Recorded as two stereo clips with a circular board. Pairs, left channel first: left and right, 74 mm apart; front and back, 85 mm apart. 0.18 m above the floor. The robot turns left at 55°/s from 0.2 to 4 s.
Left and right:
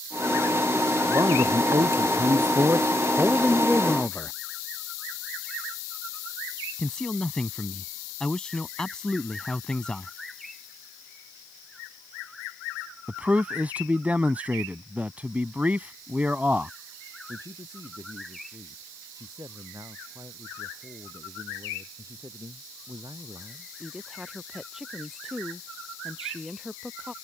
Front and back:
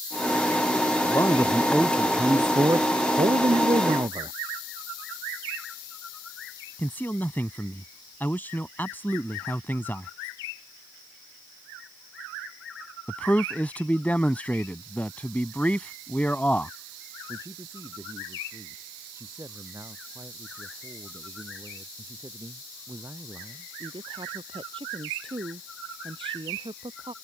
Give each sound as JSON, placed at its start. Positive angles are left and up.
{"t": 1.1, "sound": "a man speaking", "azimuth_deg": -40}
{"t": 6.8, "sound": "a man speaking", "azimuth_deg": 25}
{"t": 13.1, "sound": "a man speaking", "azimuth_deg": -50}
{"t": 17.3, "sound": "a man speaking", "azimuth_deg": -125}
{"t": 23.8, "sound": "a woman speaking", "azimuth_deg": -170}